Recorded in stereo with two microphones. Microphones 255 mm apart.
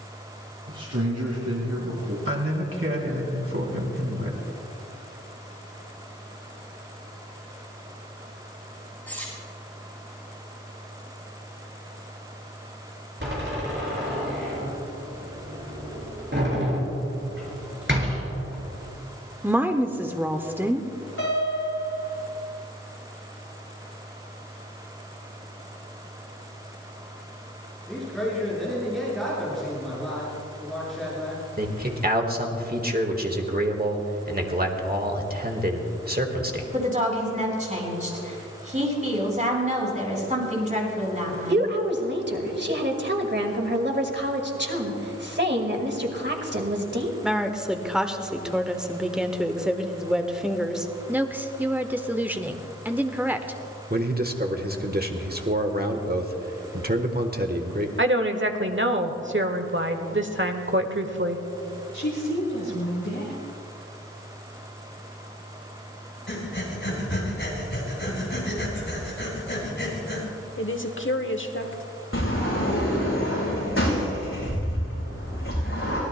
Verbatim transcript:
Strangers been here before. I never cared anything for him anyway. My Missus Ralston. He's crazier than anything I've ever seen in my life, Mark said that. They pick out some feature which is agreeable and neglect all attendant circumstance. But the dog has never changed. He feels and knows there is something dreadful about him. A few hours later, she had a telegram from her lover's college chum saying that Mister Claxton was dead. Marek slid cautiously toward us and began to exhibit his webbed fingers. Noakes, you are disillusioning and incorrect. When he discovered his condition, he swore a round oath and turned upon Teddy in great... I don't exactly know, Sarah replied, this time quite truthfully. She seemed as one dead. It is a curious fact.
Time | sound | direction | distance
0.7 | a man speaking | 75° right (ahead or behind) | 4.5 m
2.2 | a man speaking | 55° right (ahead or behind) | 4 m
9.1 | cutlery clinking | 5° left (ahead or behind) | 5 m
13.2 | a door slam | 45° right (ahead or behind) | 6 m
19.4 | a woman speaking | 10° right (ahead or behind) | 0.8 m
21.2 | a piano | 55° left (ahead or behind) | 4 m
27.9 | a man speaking | centre (ahead or behind) | 5 m
31.6 | a man speaking | 35° right (ahead or behind) | 1.7 m
36.7 | a woman speaking | 30° right (ahead or behind) | 4 m
41.5 | a woman speaking | 45° right (ahead or behind) | 2 m
47.2 | a woman speaking | 5° right (ahead or behind) | 1.0 m
51.1 | a woman speaking | 5° right (ahead or behind) | 0.8 m
53.9 | a man speaking | 35° right (ahead or behind) | 1.3 m
58.0 | a woman speaking | 50° right (ahead or behind) | 1.2 m
61.9 | a woman speaking | 50° left (ahead or behind) | 3.5 m
66.3 | breathing | 45° left (ahead or behind) | 4 m
70.6 | a woman speaking | 50° left (ahead or behind) | 1.2 m
72.1 | a sliding door | 50° left (ahead or behind) | 6.5 m